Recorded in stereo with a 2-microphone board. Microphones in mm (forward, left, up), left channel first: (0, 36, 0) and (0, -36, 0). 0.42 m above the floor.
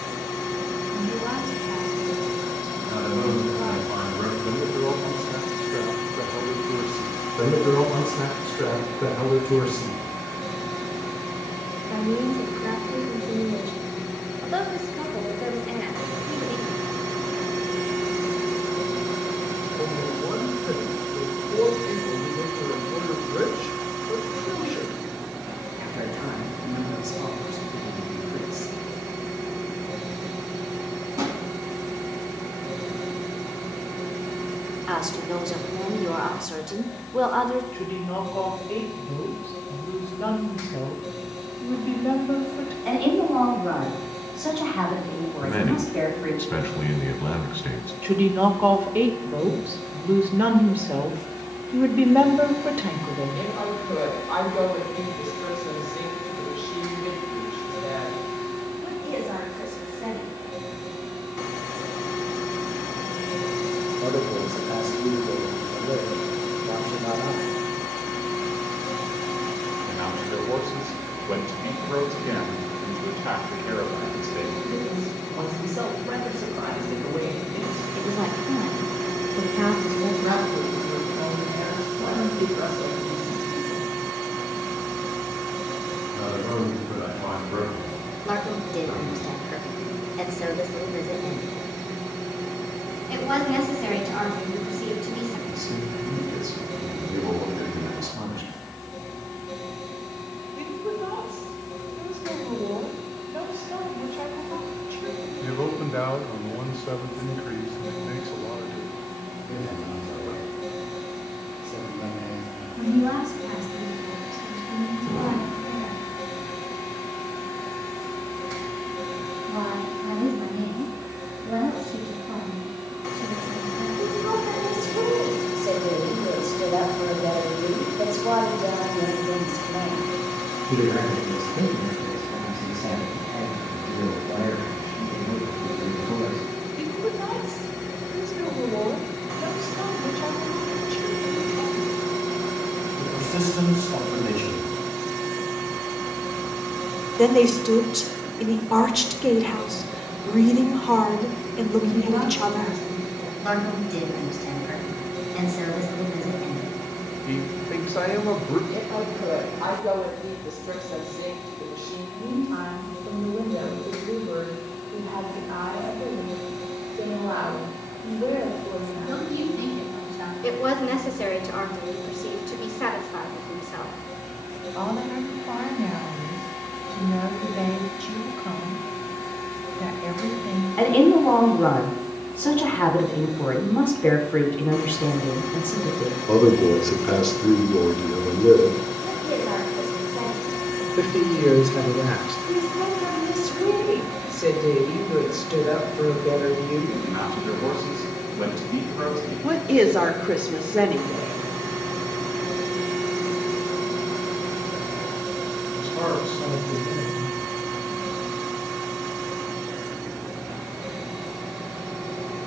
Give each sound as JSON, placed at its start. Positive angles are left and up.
{"t": 0.9, "sound": "a woman speaking", "side_deg": -15, "distance_m": 1.2}
{"t": 2.9, "sound": "a man speaking", "side_deg": -60, "distance_m": 4.0}
{"t": 4.5, "sound": "a man speaking", "side_deg": -20, "distance_m": 0.9}
{"t": 7.4, "sound": "a man speaking", "side_deg": 20, "distance_m": 1.6}
{"t": 11.9, "sound": "a woman speaking", "side_deg": -35, "distance_m": 1.3}
{"t": 14.4, "sound": "a woman speaking", "side_deg": -10, "distance_m": 0.9}
{"t": 19.8, "sound": "a man speaking", "side_deg": -5, "distance_m": 1.7}
{"t": 25.8, "sound": "a man speaking", "side_deg": -65, "distance_m": 2.5}
{"t": 31.2, "sound": "a drawer", "side_deg": -50, "distance_m": 1.7}
{"t": 34.9, "sound": "a woman speaking", "side_deg": -10, "distance_m": 0.9}
{"t": 37.7, "sound": "a woman speaking", "side_deg": 25, "distance_m": 1.0}
{"t": 42.9, "sound": "a woman speaking", "side_deg": -5, "distance_m": 4.0}
{"t": 45.4, "sound": "a man speaking", "side_deg": 25, "distance_m": 1.2}
{"t": 48.0, "sound": "a woman speaking", "side_deg": -30, "distance_m": 0.9}
{"t": 53.4, "sound": "a woman speaking", "side_deg": -15, "distance_m": 4.0}
{"t": 58.8, "sound": "a woman speaking", "side_deg": -35, "distance_m": 4.0}
{"t": 64.0, "sound": "a man speaking", "side_deg": -50, "distance_m": 2.0}
{"t": 69.9, "sound": "a man speaking", "side_deg": -40, "distance_m": 1.5}
{"t": 74.7, "sound": "a man speaking", "side_deg": -40, "distance_m": 1.9}
{"t": 78.0, "sound": "a woman speaking", "side_deg": -25, "distance_m": 0.9}
{"t": 80.2, "sound": "a woman speaking", "side_deg": -60, "distance_m": 4.0}
{"t": 86.1, "sound": "a man speaking", "side_deg": -55, "distance_m": 4.5}
{"t": 88.2, "sound": "a woman speaking", "side_deg": 5, "distance_m": 1.1}
{"t": 93.1, "sound": "a woman speaking", "side_deg": 5, "distance_m": 4.0}
{"t": 95.5, "sound": "a man speaking", "side_deg": -60, "distance_m": 2.0}
{"t": 100.5, "sound": "a woman speaking", "side_deg": -30, "distance_m": 1.7}
{"t": 105.4, "sound": "a man speaking", "side_deg": 15, "distance_m": 1.4}
{"t": 109.5, "sound": "a man speaking", "side_deg": -20, "distance_m": 3.5}
{"t": 112.8, "sound": "a woman speaking", "side_deg": -70, "distance_m": 4.5}
{"t": 115.1, "sound": "an explosion", "side_deg": -60, "distance_m": 4.0}
{"t": 119.5, "sound": "a woman speaking", "side_deg": -80, "distance_m": 4.5}
{"t": 124.0, "sound": "a woman speaking", "side_deg": -65, "distance_m": 4.0}
{"t": 130.7, "sound": "a man speaking", "side_deg": -55, "distance_m": 2.5}
{"t": 136.8, "sound": "a woman speaking", "side_deg": 0, "distance_m": 1.8}
{"t": 143.0, "sound": "a man speaking", "side_deg": -40, "distance_m": 2.5}
{"t": 147.2, "sound": "a woman speaking", "side_deg": 0, "distance_m": 1.0}
{"t": 151.8, "sound": "a woman speaking", "side_deg": -45, "distance_m": 2.0}
{"t": 153.4, "sound": "a woman speaking", "side_deg": 0, "distance_m": 4.0}
{"t": 157.3, "sound": "a man speaking", "side_deg": 25, "distance_m": 0.8}
{"t": 158.7, "sound": "a woman speaking", "side_deg": -80, "distance_m": 4.0}
{"t": 162.2, "sound": "a woman speaking", "side_deg": -75, "distance_m": 4.5}
{"t": 169.1, "sound": "a woman speaking", "side_deg": -45, "distance_m": 2.5}
{"t": 170.4, "sound": "a woman speaking", "side_deg": 20, "distance_m": 0.9}
{"t": 174.8, "sound": "a woman speaking", "side_deg": -10, "distance_m": 2.0}
{"t": 180.8, "sound": "a woman speaking", "side_deg": 25, "distance_m": 1.2}
{"t": 186.3, "sound": "a man speaking", "side_deg": 5, "distance_m": 0.8}
{"t": 189.0, "sound": "a woman speaking", "side_deg": -70, "distance_m": 3.5}
{"t": 191.0, "sound": "a man speaking", "side_deg": -10, "distance_m": 1.1}
{"t": 192.5, "sound": "a woman speaking", "side_deg": -5, "distance_m": 1.7}
{"t": 197.0, "sound": "a man speaking", "side_deg": -70, "distance_m": 3.5}
{"t": 199.4, "sound": "a woman speaking", "side_deg": -20, "distance_m": 0.9}
{"t": 205.8, "sound": "a man speaking", "side_deg": 15, "distance_m": 4.0}